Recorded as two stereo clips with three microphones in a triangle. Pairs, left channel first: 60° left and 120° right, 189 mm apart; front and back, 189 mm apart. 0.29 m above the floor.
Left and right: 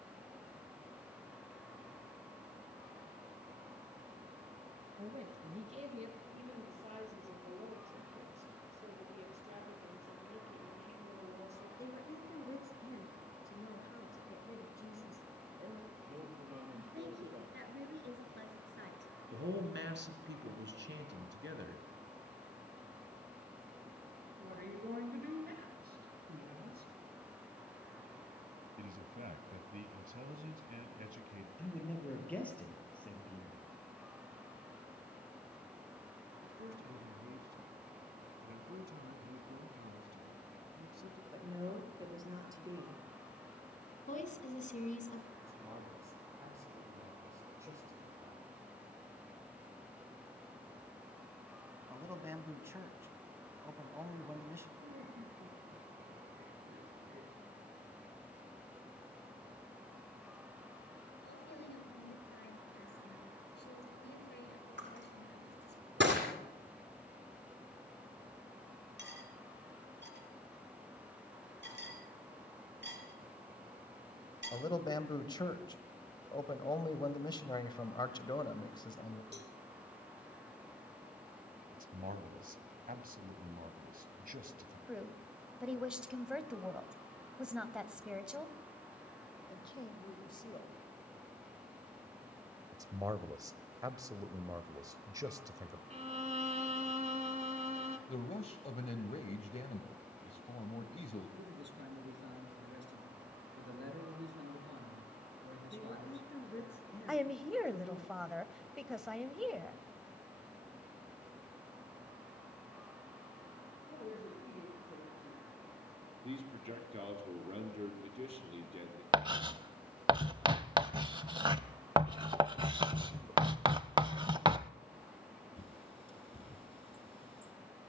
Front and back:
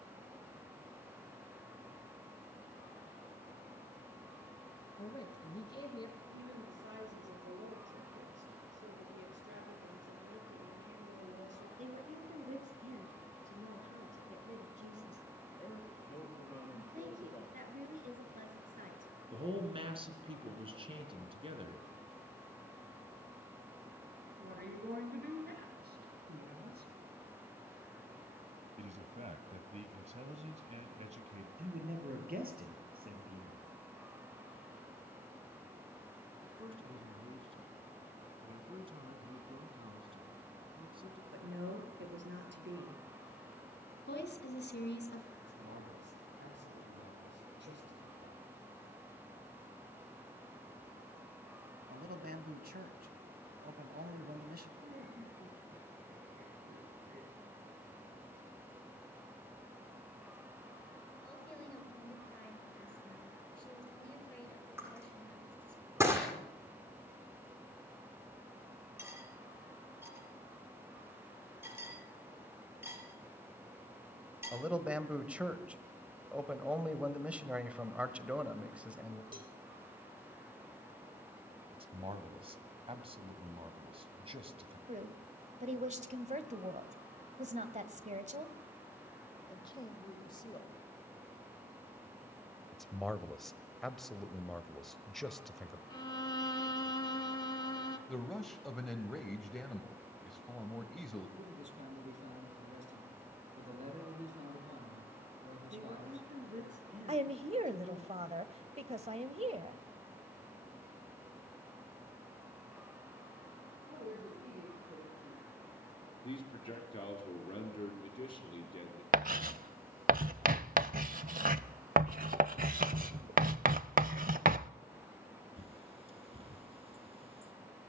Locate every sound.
5.0 s a man speaking: 65° right, 3.5 m
6.3 s a woman speaking: 175° right, 6.5 m
11.8 s a woman speaking: 130° left, 4.5 m
15.6 s a man speaking: 75° right, 6.5 m
16.9 s a woman speaking: 140° right, 5 m
19.3 s a man speaking: 120° right, 4 m
24.4 s a woman speaking: 150° right, 4.5 m
28.8 s a man speaking: 140° right, 1.5 m
31.6 s a man speaking: 145° left, 6 m
36.4 s a man speaking: 120° right, 3 m
41.3 s a woman speaking: 170° left, 5 m
44.1 s a woman speaking: 15° left, 2.5 m
45.4 s a man speaking: 165° left, 9.5 m
51.9 s a man speaking: 165° left, 1.9 m
54.8 s laughter: 135° right, 9.5 m
61.2 s a woman speaking: 85° left, 6.5 m
64.8 s crushing: 105° right, 7.5 m
69.0 s cutlery clinking: 105° right, 4.5 m
74.5 s a man speaking: 100° left, 1.5 m
79.3 s a cowbell: 140° right, 2 m
81.7 s a man speaking: 130° right, 2 m
84.9 s a woman speaking: 155° left, 1.8 m
89.5 s a woman speaking: 30° left, 1.6 m
92.7 s a man speaking: 85° right, 0.9 m
95.9 s a violin: 65° right, 2 m
98.1 s a man speaking: 85° left, 1.5 m
101.4 s a man speaking: 130° right, 5.5 m
105.7 s a woman speaking: 135° left, 4 m
107.1 s a woman speaking: 155° left, 1.1 m
113.9 s a woman speaking: 135° left, 7.5 m
116.2 s a man speaking: 65° right, 4.5 m
119.1 s writing: 175° right, 0.5 m
125.6 s a bird: 120° left, 3 m